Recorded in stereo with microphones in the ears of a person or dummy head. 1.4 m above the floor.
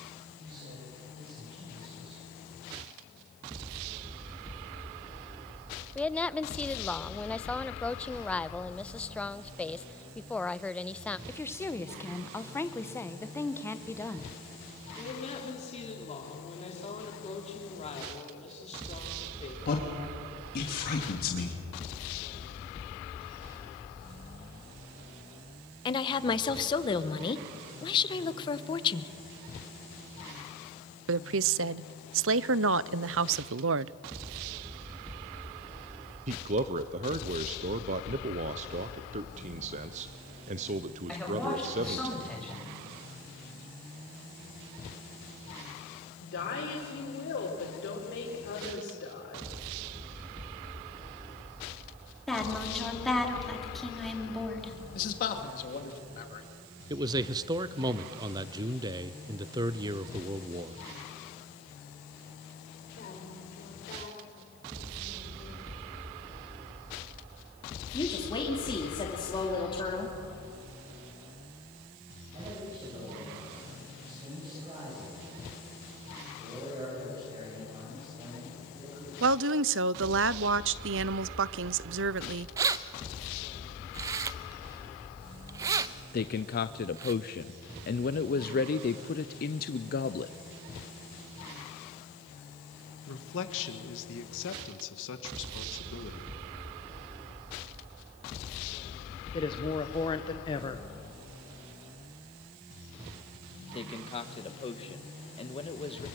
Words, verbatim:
We had not been seated long when I saw an approaching arrival in Missus Strong's face before I heard any sound. If you're serious, Ken, I'll frankly say the thing can't be done. We had not been seated long when I saw an approaching arrival in Missus Strong's face. But it frightens me. And I have myself so little money. Why should I look for a fortune? For the priest said, slay her not in the house of the Lord. Pete Glover at the hardware store bought Nippewa stock at thirteen cents and sold it to his brother at seventeen. Die if you will, but don't make others die. Bad Monjar, bad, like the king, I am bored. Missus Baughman is a wonderful memory. It was a historic moment on that June day in the third year of the World War. You just wait and see, said the slow little turtle. While doing so, the lad watched the animals' buckings observantly. They concocted a potion, and when it was ready, they put it into a goblet. Reflection is the acceptance of such responsibility. It is more abhorrent than ever. They concocted a potion, and when it was ready,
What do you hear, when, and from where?
0.4 s a man speaking: 50° right (ahead or behind), 7 m; by 2.2 s 55° right (ahead or behind), 8 m
6.0 s a woman speaking: 5° left (ahead or behind), 0.6 m
11.3 s a woman speaking: 10° left (ahead or behind), 1.0 m
15.0 s a woman speaking: 35° left (ahead or behind), 3.5 m
19.6 s a man speaking: 55° left (ahead or behind), 2.5 m
25.9 s a woman speaking: 25° left (ahead or behind), 1.1 m
31.1 s a woman speaking: 65° right (ahead or behind), 0.5 m
36.3 s a man speaking: 40° right (ahead or behind), 0.7 m
41.1 s a man speaking: 5° left (ahead or behind), 7.5 m
46.2 s a woman speaking: 65° left (ahead or behind), 3.5 m
52.3 s a woman speaking: centre (ahead or behind), 3.5 m
54.9 s a man speaking: 50° left (ahead or behind), 2.5 m
56.9 s a man speaking: 20° right (ahead or behind), 0.5 m
63.0 s a woman speaking: 45° left (ahead or behind), 4.5 m
67.9 s a woman speaking: 25° left (ahead or behind), 2.5 m
72.3 s a man speaking: 25° right (ahead or behind), 9.5 m
79.2 s a woman speaking: 60° right (ahead or behind), 0.5 m
82.6 s keys jangling: 20° right (ahead or behind), 0.6 m
86.1 s a man speaking: 45° left (ahead or behind), 0.5 m
93.1 s a man speaking: 75° left (ahead or behind), 1.6 m
99.3 s a man speaking: 25° left (ahead or behind), 1.0 m
103.7 s a man speaking: 30° left (ahead or behind), 1.2 m